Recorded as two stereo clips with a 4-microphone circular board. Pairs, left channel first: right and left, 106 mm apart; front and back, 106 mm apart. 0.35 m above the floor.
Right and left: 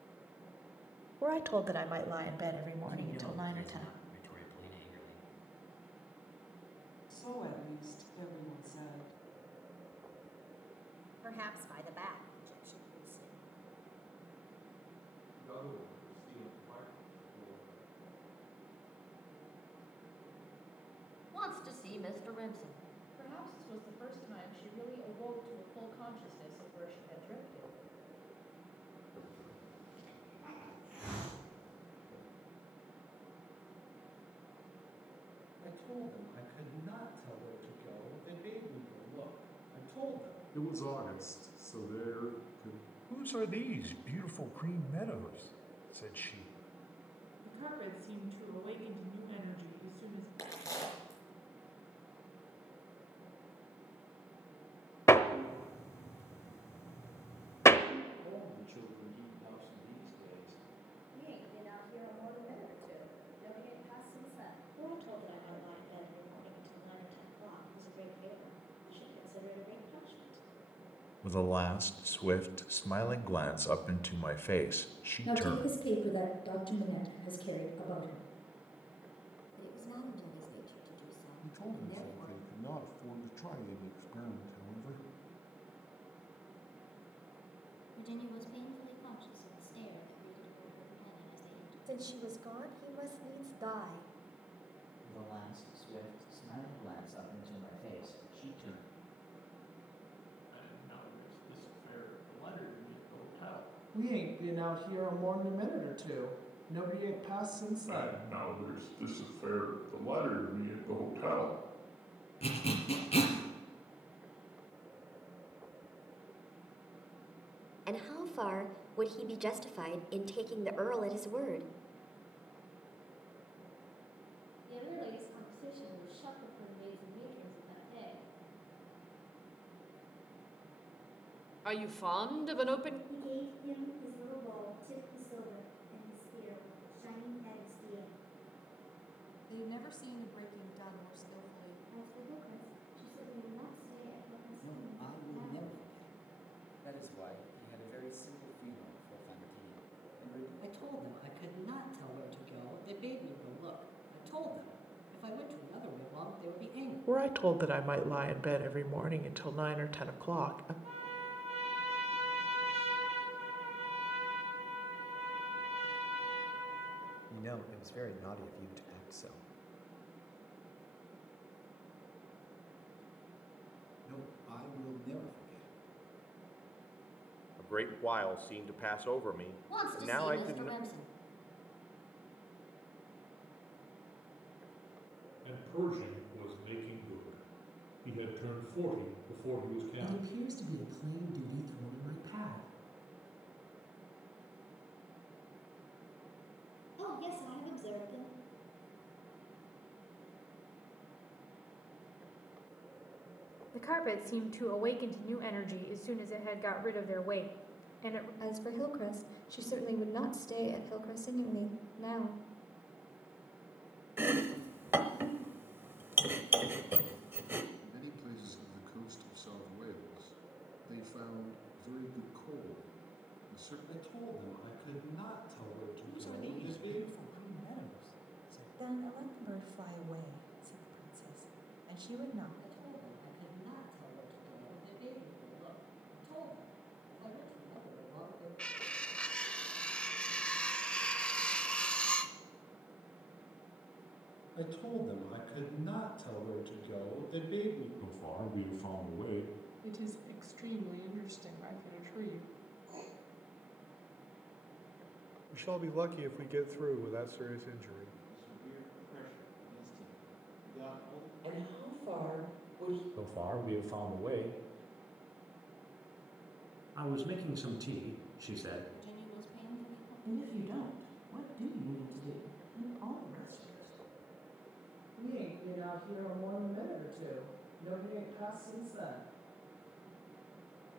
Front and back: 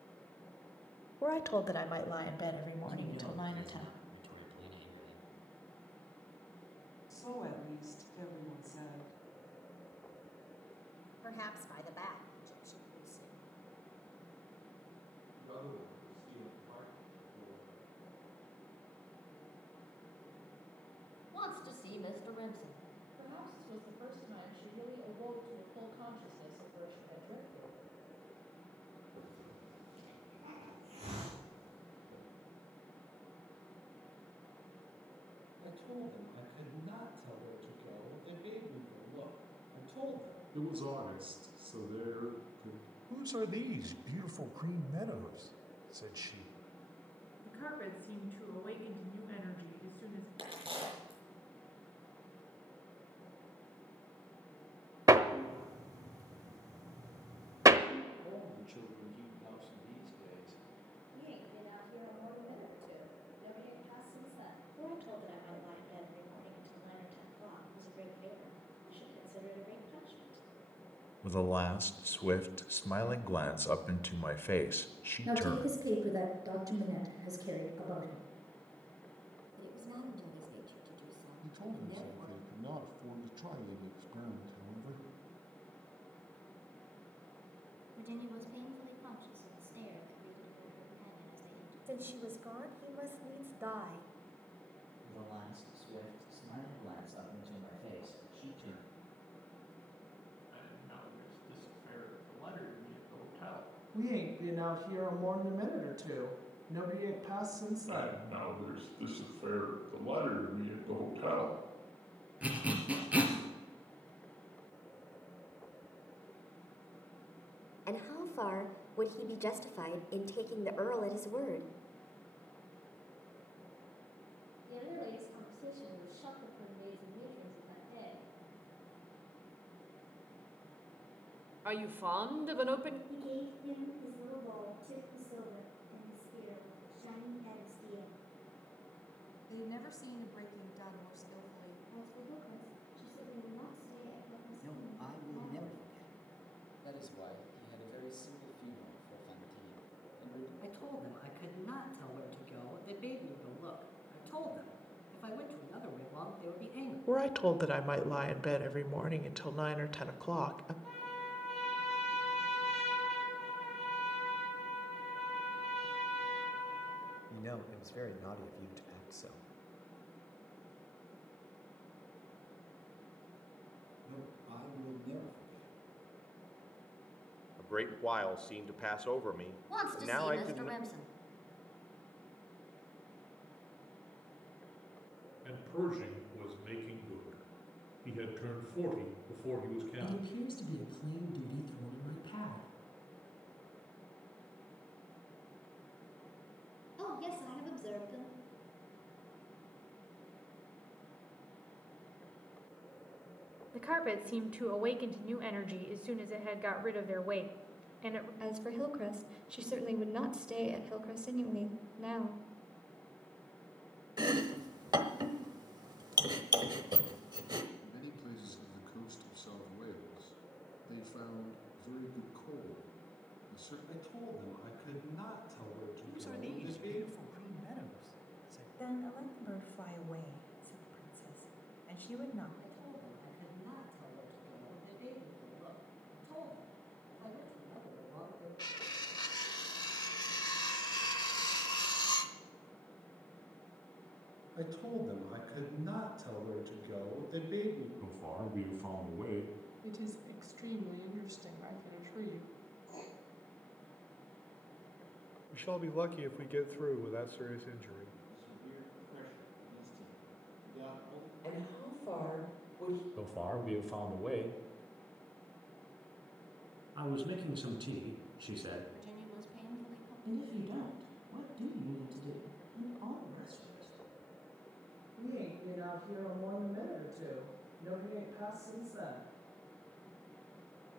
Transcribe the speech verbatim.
Were I told that I might lie in bed every morning until nine or ten? So at least everyone said. Perhaps by the back, Egyptian priests say. Wants to see Mister Rinson. Perhaps this was the first time she really awoke to the full consciousness of where she had drifted. I told them I could not tell her to go if they made me go. Look, I told them. It was August, so there... Whose are these beautiful green meadows? Said she. The carpet seemed to awaken to new energy as soon as... All the children leave the house these days. We ain't been out here in more than a minute or two. Looking at past sunset. We're told that I might not bed every morning until nine or ten o'clock was a great favor. I should consider it a great punishment. With a last, swift, smiling glance up into my face, she now turned. Now take this paper that Doctor Manette has carried about him. It was not in his nature to do so. He told himself that he could not afford to try the experiment, however. Virginia was painfully conscious of the stare created over her planet as they entered. Since she was gone, he must needs die. With a last, swift, smiling glance up into my face, she turned. We ain't been out here on more than a minute or two. Nobody had passed since then. And now there's this affair at the letter to me at the hotel. And how far would he be justified in taking the Earl at his word? The other lady's conversation was shut before the maids and matrons of that day. Are you fond of an open... He gave him his little bowl, tipped with silver, and his spear, shining by its steel. They've never seen the breaking done more skillfully. As for Lucas, she said he would not stay at what was No, I will never. That is why he had a very simple funeral for Clementine. I told them I could not tell them to go if they made me go look. I told them if I went to the other way along, they would be angry. Were I told that I might lie in bed every morning until nine or ten o'clock, You know, it was very naughty of you to act so. No, I will never forget. A great while seemed to pass over me. Wants to now see I Mister could Remsen. And Pershing was making good. He had turned forty before he was counted. It appears to be a plain duty thrown in my path. Oh, yes, I have observed them. The carpet seemed to awaken to new energy as soon as it had got rid of their weight. And it, as for Hillcrest, she certainly would not stay at Hillcrest anyway now. Many places on the coast of South Wales, they found very good coal. I certainly told them I could not tell her to go. These are these beautiful green meadows. Then let the bird fly away, said the princess, and she would not. I told them I could not tell her to go. They gave me the look. I told them if I went to another look, they... I told them I could not tell her to go. They bade me go far. We have found a way. It is extremely interesting right in a tree. We shall be lucky if we get through without serious injury. And how far was... So far, we have found a way. I was making some tea, she said. And if you don't, what do you need to do? You are restless. We ain't been out here on more than a minute or two. Nobody had passed since then.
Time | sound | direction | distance
1.2 | a woman speaking | 40° left | 0.9 m
2.9 | a man speaking | 160° right | 3 m
7.1 | a woman speaking | 55° right | 3 m
11.2 | a woman speaking | 35° left | 1.6 m
15.4 | a man speaking | 160° left | 3.5 m
21.3 | a woman speaking | 5° right | 1.9 m
23.2 | a woman speaking | 175° right | 2 m
29.2 | a hiss | 170° left | 6.5 m
35.6 | a man speaking | 160° left | 5.5 m
40.5 | a man speaking | 155° right | 3 m
43.1 | a man speaking | 155° right | 1.2 m
47.4 | a woman speaking | 75° left | 4.5 m
50.4 | a crack | 150° right | 5 m
55.1 | hammering | 140° right | 0.9 m
58.2 | a man speaking | 90° left | 7.5 m
61.1 | a woman speaking | 160° left | 6 m
64.8 | a woman speaking | 105° left | 9 m
71.2 | a man speaking | 45° right | 1.0 m
75.2 | a woman speaking | 125° right | 5 m
79.6 | a woman speaking | 135° right | 3.5 m
81.4 | a man speaking | 150° right | 1.7 m
88.0 | a woman speaking | 110° right | 4 m
91.9 | a woman speaking | 120° left | 1.8 m
95.0 | a man speaking | 170° left | 6 m
100.5 | a man speaking | 75° right | 2.5 m
103.9 | a woman speaking | 130° left | 2 m
107.9 | a man speaking | 155° left | 7.5 m
112.4 | a zipper | 105° right | 3.5 m
117.9 | a woman speaking | 10° left | 1.2 m
124.7 | a woman speaking | 115° left | 9 m
131.7 | a woman speaking | 175° right | 0.9 m
133.1 | a woman speaking | 160° left | 5.5 m
139.5 | a woman speaking | 50° right | 2 m
141.9 | a woman speaking | 50° left | 2.5 m
144.6 | a man speaking | 95° right | 3.5 m
146.8 | a man speaking | 25° right | 2.5 m
150.6 | a man speaking | 75° left | 3 m
157.1 | a woman speaking | 70° left | 0.9 m
160.8 | a trumpet | 90° left | 3.5 m
167.3 | a man speaking | 45° right | 1.2 m
174.1 | a man speaking | straight behind | 4 m
177.6 | a man speaking | 60° right | 0.8 m
179.7 | a woman speaking | 85° right | 2.5 m
185.4 | a man speaking | 95° left | 6.5 m
190.0 | a woman speaking | 40° left | 4 m
197.0 | a woman speaking | 80° right | 6 m
203.7 | a woman speaking | 110° right | 1.0 m
208.4 | a woman speaking | 105° right | 1.4 m
214.2 | chopping | 150° left | 1.1 m
217.8 | a man speaking | 45° left | 3 m
223.9 | a man speaking | 70° right | 3.5 m
226.1 | a man speaking | 90° right | 2.5 m
228.8 | a woman speaking | 70° left | 2 m
232.6 | a man speaking | 115° left | 4 m
238.6 | cutlery clinking | 15° right | 0.9 m
244.6 | a man speaking | 130° right | 4.5 m
248.0 | a man speaking | 110° right | 3 m
249.8 | a woman speaking | 135° left | 2 m
252.9 | writing | 55° left | 4 m
255.5 | a man speaking | 55° left | 1.0 m
258.3 | a man speaking | 170° left | 7.5 m
261.4 | a woman speaking | 65° left | 8 m
263.2 | a man speaking | 90° left | 1.5 m
266.9 | a man speaking | 145° left | 3.5 m
268.9 | a woman speaking | 95° right | 3 m
270.2 | a woman speaking | 155° left | 2.5 m
275.2 | a woman speaking | 125° left | 5 m